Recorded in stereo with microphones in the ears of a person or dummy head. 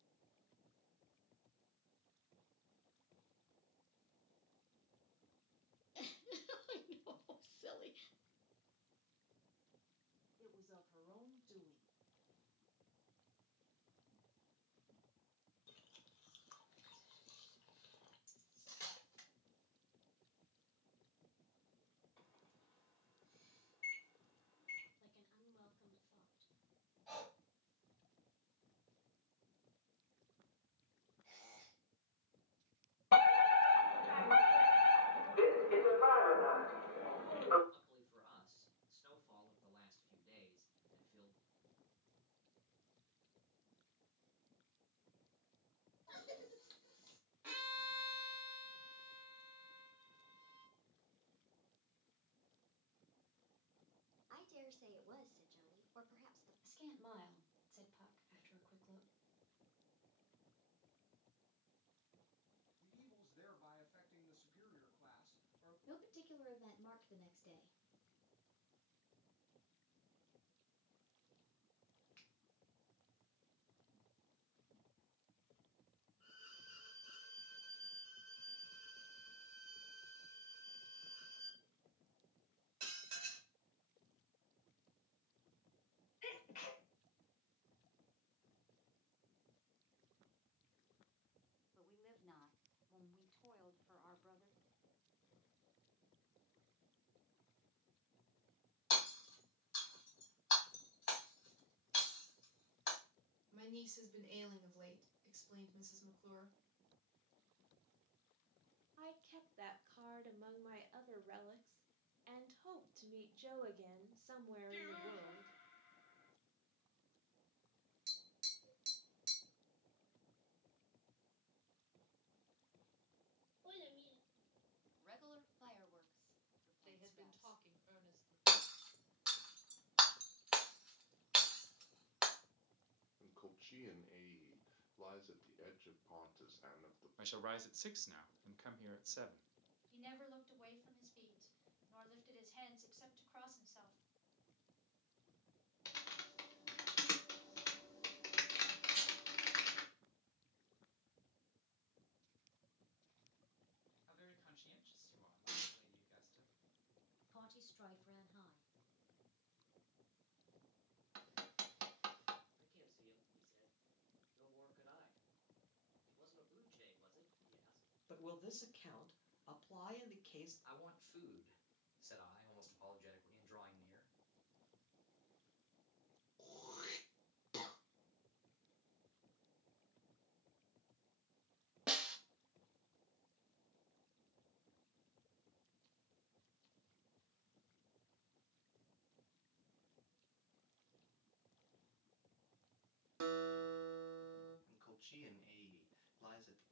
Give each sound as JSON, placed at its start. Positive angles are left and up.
{"t": 6.0, "sound": "a giggle", "side_deg": 40, "distance_m": 0.6}
{"t": 10.4, "sound": "a woman speaking", "side_deg": -5, "distance_m": 0.8}
{"t": 15.7, "sound": "chewing", "side_deg": 80, "distance_m": 0.6}
{"t": 18.3, "sound": "cutlery clinking", "side_deg": 20, "distance_m": 1.8}
{"t": 22.2, "sound": "a microwave", "side_deg": 15, "distance_m": 1.9}
{"t": 25.0, "sound": "a woman speaking", "side_deg": 60, "distance_m": 1.2}
{"t": 27.1, "sound": "breathing", "side_deg": 5, "distance_m": 1.5}
{"t": 31.2, "sound": "a squeak", "side_deg": 5, "distance_m": 1.2}
{"t": 33.1, "sound": "a fire alarm", "side_deg": 55, "distance_m": 1.8}
{"t": 37.7, "sound": "a man speaking", "side_deg": 0, "distance_m": 1.6}
{"t": 46.1, "sound": "a cough", "side_deg": 30, "distance_m": 1.7}
{"t": 47.4, "sound": "a violin", "side_deg": -10, "distance_m": 1.2}
{"t": 54.3, "sound": "a woman speaking", "side_deg": -65, "distance_m": 0.7}
{"t": 56.6, "sound": "a woman speaking", "side_deg": 5, "distance_m": 1.8}
{"t": 62.8, "sound": "a man speaking", "side_deg": 15, "distance_m": 1.9}
{"t": 65.9, "sound": "a woman speaking", "side_deg": 75, "distance_m": 1.1}
{"t": 72.2, "sound": "a finger snap", "side_deg": 10, "distance_m": 1.0}
{"t": 76.2, "sound": "a violin", "side_deg": 25, "distance_m": 1.8}
{"t": 82.8, "sound": "dishes clattering", "side_deg": -45, "distance_m": 1.8}
{"t": 86.2, "sound": "a sneeze", "side_deg": 50, "distance_m": 1.1}
{"t": 91.8, "sound": "a woman speaking", "side_deg": 0, "distance_m": 0.6}
{"t": 98.9, "sound": "hammering", "side_deg": 70, "distance_m": 2.5}
{"t": 103.5, "sound": "a woman speaking", "side_deg": -45, "distance_m": 1.5}
{"t": 109.0, "sound": "a woman speaking", "side_deg": -45, "distance_m": 0.6}
{"t": 114.7, "sound": "singing", "side_deg": 55, "distance_m": 0.8}
{"t": 118.1, "sound": "tapping", "side_deg": -50, "distance_m": 1.0}
{"t": 123.6, "sound": "a child speaking", "side_deg": -15, "distance_m": 1.6}
{"t": 125.0, "sound": "a woman speaking", "side_deg": 5, "distance_m": 1.0}
{"t": 126.8, "sound": "a woman speaking", "side_deg": -35, "distance_m": 1.0}
{"t": 128.5, "sound": "hammering", "side_deg": 0, "distance_m": 0.7}
{"t": 133.2, "sound": "a man speaking", "side_deg": 20, "distance_m": 0.7}
{"t": 137.2, "sound": "a man speaking", "side_deg": -70, "distance_m": 0.6}
{"t": 139.9, "sound": "a woman speaking", "side_deg": 5, "distance_m": 1.8}
{"t": 145.8, "sound": "typing on a keyboard", "side_deg": 20, "distance_m": 0.5}
{"t": 148.9, "sound": "tearing paper", "side_deg": 25, "distance_m": 1.9}
{"t": 154.1, "sound": "a man speaking", "side_deg": 70, "distance_m": 2.0}
{"t": 155.5, "sound": "tearing paper", "side_deg": -40, "distance_m": 1.0}
{"t": 157.3, "sound": "a woman speaking", "side_deg": 85, "distance_m": 1.2}
{"t": 161.2, "sound": "hammering", "side_deg": -65, "distance_m": 0.6}
{"t": 162.6, "sound": "a man speaking", "side_deg": -50, "distance_m": 1.1}
{"t": 168.1, "sound": "a man speaking", "side_deg": 45, "distance_m": 1.2}
{"t": 170.6, "sound": "a man speaking", "side_deg": 50, "distance_m": 1.3}
{"t": 176.4, "sound": "throat clearing", "side_deg": 30, "distance_m": 0.6}
{"t": 181.9, "sound": "a snare drum", "side_deg": -5, "distance_m": 0.5}
{"t": 193.2, "sound": "a guitar", "side_deg": -75, "distance_m": 0.7}
{"t": 194.7, "sound": "a man speaking", "side_deg": 70, "distance_m": 2.5}